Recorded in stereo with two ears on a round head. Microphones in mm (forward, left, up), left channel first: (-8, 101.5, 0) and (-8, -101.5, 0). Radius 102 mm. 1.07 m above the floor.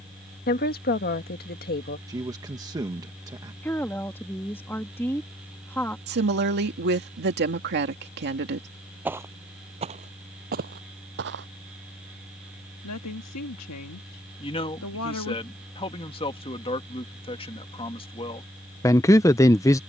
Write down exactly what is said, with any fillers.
Temperance brought Arthur to the table. She was consumed to act. Parallel to these are deep, hot. Similarly with the Democratic candidate. Nothing seemed changed. You know, he said, helping himself to a dark blue confection that promised well. Vancouver then visited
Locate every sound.
0.5 s a woman speaking: 45° left (ahead or behind)
2.1 s a man speaking: 15° right (ahead or behind)
3.6 s a woman speaking: 10° left (ahead or behind)
6.1 s a woman speaking: 50° right (ahead or behind)
9.1 s footsteps: 10° right (ahead or behind); by 11.5 s 55° right (ahead or behind)
12.8 s a woman speaking: 80° left
14.4 s a man speaking: 25° left (ahead or behind)
18.8 s a man speaking: 15° left (ahead or behind)